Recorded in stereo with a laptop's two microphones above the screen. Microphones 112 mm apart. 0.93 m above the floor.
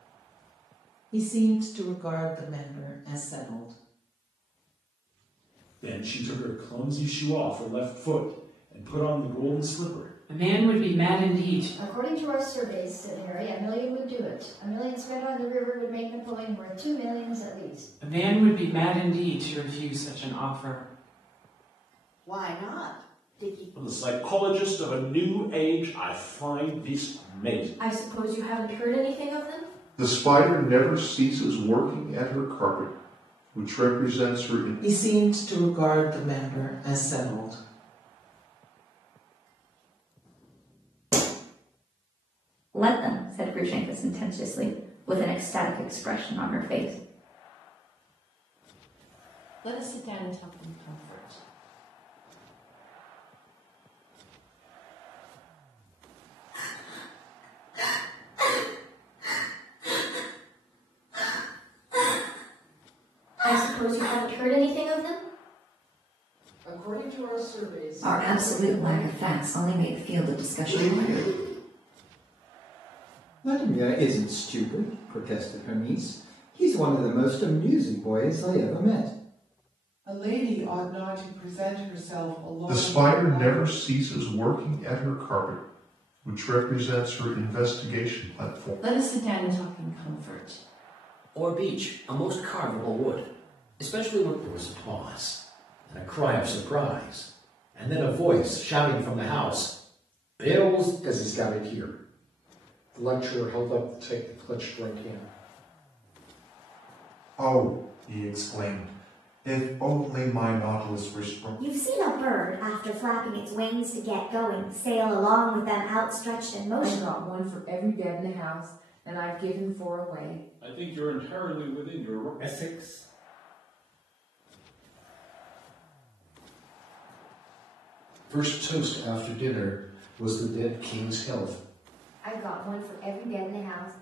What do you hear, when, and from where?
1.1 s a woman speaking: 35° right (ahead or behind), 0.8 m; by 3.7 s 60° left (ahead or behind), 1.1 m
5.8 s a man speaking: 35° left (ahead or behind), 1.0 m
10.3 s a woman speaking: 60° right (ahead or behind), 1.1 m
11.8 s a woman speaking: 75° right (ahead or behind), 1.3 m
18.0 s a woman speaking: 20° left (ahead or behind), 1.4 m
22.3 s a woman speaking: 35° left (ahead or behind), 0.6 m
23.8 s a man speaking: 15° left (ahead or behind), 0.6 m
27.8 s a woman speaking: 20° right (ahead or behind), 0.7 m
30.0 s a man speaking: 35° right (ahead or behind), 0.9 m
34.8 s a woman speaking: 25° left (ahead or behind), 1.1 m
41.1 s a whoosh: 30° right (ahead or behind), 0.7 m
42.7 s a woman speaking: 15° right (ahead or behind), 0.8 m
49.6 s a woman speaking: 65° left (ahead or behind), 0.6 m
56.5 s crying: 40° left (ahead or behind), 0.6 m
63.4 s a woman speaking: 10° left (ahead or behind), 0.9 m
66.7 s a woman speaking: 35° right (ahead or behind), 1.2 m
68.0 s a woman speaking: 65° right (ahead or behind), 0.6 m
70.7 s a blender: 35° left (ahead or behind), 1.1 m
73.4 s a man speaking: 20° left (ahead or behind), 0.8 m
80.1 s a woman speaking: 55° right (ahead or behind), 1.6 m
82.7 s a man speaking: 25° right (ahead or behind), 1.3 m
88.8 s a woman speaking: 10° right (ahead or behind), 0.7 m
91.3 s a man speaking: 10° right (ahead or behind), 1.0 m
94.4 s a man speaking: 15° right (ahead or behind), 0.6 m
101.0 s a man speaking: 55° left (ahead or behind), 1.0 m
107.4 s a man speaking: 15° left (ahead or behind), 1.6 m
111.6 s a woman speaking: 25° right (ahead or behind), 1.1 m
116.8 s a woman speaking: 45° right (ahead or behind), 0.6 m
120.6 s a man speaking: 45° right (ahead or behind), 1.0 m
122.4 s a man speaking: 20° right (ahead or behind), 1.4 m
128.3 s a man speaking: 40° right (ahead or behind), 1.2 m
132.2 s a woman speaking: 20° left (ahead or behind), 1.6 m